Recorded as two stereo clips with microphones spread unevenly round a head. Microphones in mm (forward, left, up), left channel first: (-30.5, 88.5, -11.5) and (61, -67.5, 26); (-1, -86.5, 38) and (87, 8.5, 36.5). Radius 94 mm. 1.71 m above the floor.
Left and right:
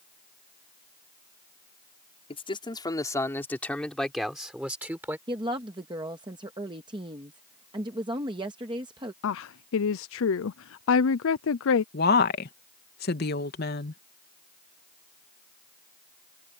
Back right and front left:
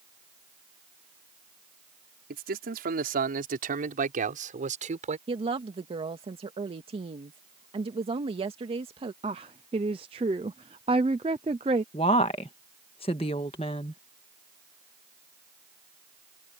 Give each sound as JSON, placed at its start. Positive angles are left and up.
{"t": 2.3, "sound": "a man speaking", "azimuth_deg": 60}
{"t": 5.3, "sound": "a woman speaking", "azimuth_deg": 0}
{"t": 9.2, "sound": "a woman speaking", "azimuth_deg": 110}
{"t": 11.9, "sound": "a woman speaking", "azimuth_deg": 165}